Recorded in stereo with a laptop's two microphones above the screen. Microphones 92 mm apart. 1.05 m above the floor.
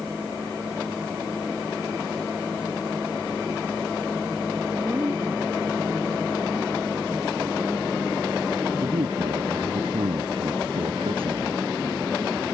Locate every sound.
4.7 s a woman speaking: 20° right (ahead or behind); by 8.7 s 15° right (ahead or behind)
8.8 s a man speaking: 75° right (ahead or behind)